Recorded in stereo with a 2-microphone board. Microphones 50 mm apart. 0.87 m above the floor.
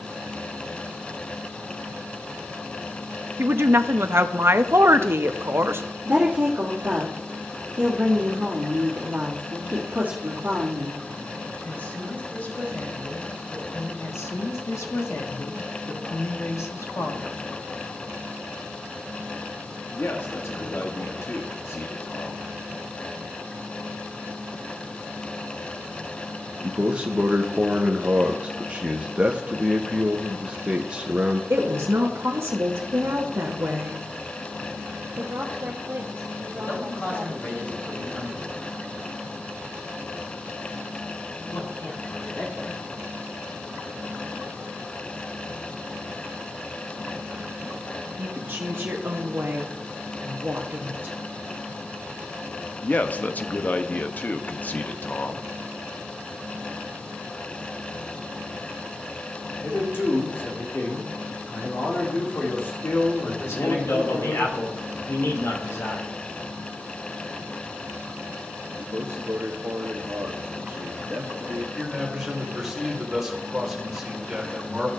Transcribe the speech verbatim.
He would do nothing without my authority, of course. Better take old Bud. He'll bring you home when you get lost and keep Puss from clawing you. As soon as this was ended, the Queen, as soon as this was ended, the Queen raised his father. Yes, that's a good idea too, conceded Tom. He boasts about her corn and hogs, but she is deaf to the appeals of the states around. It was not possible to get out that way. The rock like flint is almost concentrated to become. Well, can't protect her. You could choose your own way and walk in it. Yes, that's a good idea too, conceded Tom. Hitherto, said the king, I have honored you for your skill and as having gobbled the apple, you need not desire. He boasts about her corn and hogs, but she is deaf to the appeal. Ambition to perceive the vessel crossing the sea deck and marvel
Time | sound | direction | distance
3.4 | a woman speaking | 55° right (ahead or behind) | 0.6 m
6.0 | a woman speaking | 40° right (ahead or behind) | 2 m
11.6 | a woman speaking | 40° left (ahead or behind) | 4 m
14.0 | a woman speaking | 70° left (ahead or behind) | 1.5 m
19.9 | a man speaking | 55° left (ahead or behind) | 1.1 m
26.6 | a man speaking | 25° right (ahead or behind) | 0.7 m
31.5 | a woman speaking | 50° right (ahead or behind) | 1.1 m
35.2 | a woman speaking | 55° right (ahead or behind) | 1.1 m
36.5 | a man speaking | 40° left (ahead or behind) | 3.5 m
41.5 | a man speaking | 45° left (ahead or behind) | 1.8 m
48.2 | a woman speaking | 40° right (ahead or behind) | 0.9 m
52.8 | a man speaking | 35° left (ahead or behind) | 0.7 m
59.6 | a man speaking | 50° left (ahead or behind) | 2.5 m
63.4 | a man speaking | 70° left (ahead or behind) | 2.5 m
68.8 | a man speaking | 55° right (ahead or behind) | 1.0 m
71.8 | a man speaking | 10° right (ahead or behind) | 2.5 m